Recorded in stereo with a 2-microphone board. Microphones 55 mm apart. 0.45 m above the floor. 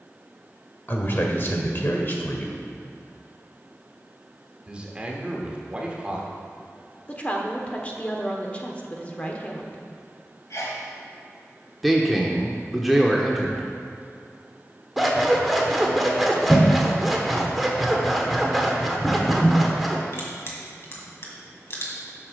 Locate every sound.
0.9 s a man speaking: 40° left (ahead or behind), 1.4 m
4.7 s a man speaking: 20° right (ahead or behind), 1.3 m
7.1 s a woman speaking: 25° left (ahead or behind), 1.1 m
10.5 s a sneeze: 60° left (ahead or behind), 2.5 m
11.8 s a man speaking: centre (ahead or behind), 0.9 m
15.0 s scissors: 5° right (ahead or behind), 1.1 m
20.1 s crushing: 50° left (ahead or behind), 1.9 m